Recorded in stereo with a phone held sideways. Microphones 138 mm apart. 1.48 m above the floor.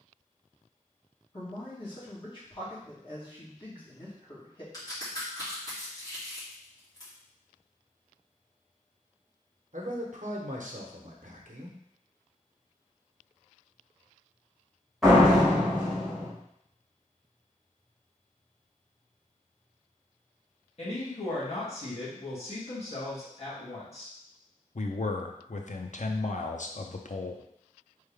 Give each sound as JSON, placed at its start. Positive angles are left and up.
{"t": 1.3, "sound": "a man speaking", "side_deg": 35, "distance_m": 2.5}
{"t": 4.7, "sound": "a crack", "side_deg": 25, "distance_m": 2.5}
{"t": 9.7, "sound": "a man speaking", "side_deg": -65, "distance_m": 1.0}
{"t": 15.0, "sound": "a door slam", "side_deg": 0, "distance_m": 2.0}
{"t": 20.8, "sound": "a woman speaking", "side_deg": 50, "distance_m": 2.0}
{"t": 24.8, "sound": "a man speaking", "side_deg": 60, "distance_m": 0.6}